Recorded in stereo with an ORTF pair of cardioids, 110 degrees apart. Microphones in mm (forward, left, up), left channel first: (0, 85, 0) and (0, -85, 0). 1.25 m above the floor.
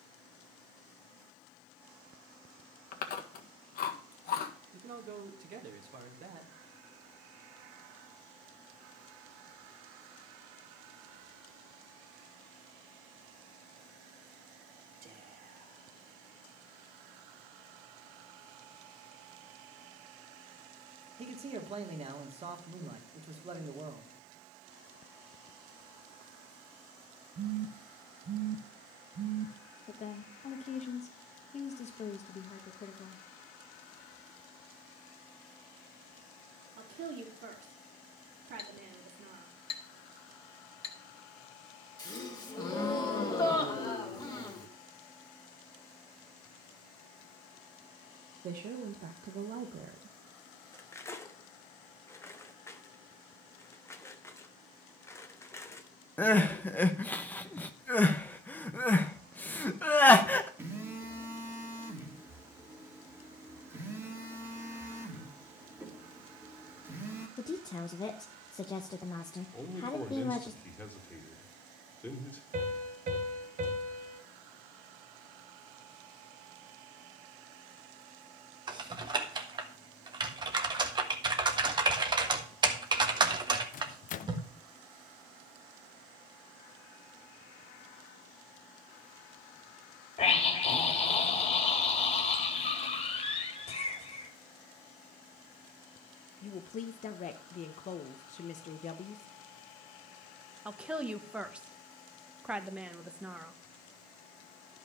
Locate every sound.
2.9 s chewing: 60° left, 1.6 m
4.7 s a man speaking: 60° right, 2.5 m
15.0 s whispering: 60° right, 3 m
21.2 s a man speaking: 35° right, 2.5 m
27.4 s a phone buzzing: 40° right, 1.3 m
29.9 s a woman speaking: 40° left, 2.0 m
36.8 s a woman speaking: 70° right, 3 m
38.6 s a clink: 35° left, 1.9 m
42.0 s a gasp: 25° left, 2 m
48.4 s a woman speaking: 60° right, 1.3 m
50.7 s cutlery clinking: 15° left, 1.1 m
56.2 s crying: 10° left, 1.0 m
60.6 s a phone buzzing: 15° right, 2.5 m
67.4 s a woman speaking: 25° left, 0.9 m
69.5 s a man speaking: 10° left, 2.5 m
72.5 s a piano: 55° right, 4 m
78.7 s typing on a keyboard: 25° right, 1.5 m
83.7 s a microwave: 50° left, 0.6 m
90.2 s a scream: 35° left, 3 m
96.4 s a woman speaking: 45° left, 0.9 m
100.7 s a woman speaking: 5° right, 1.4 m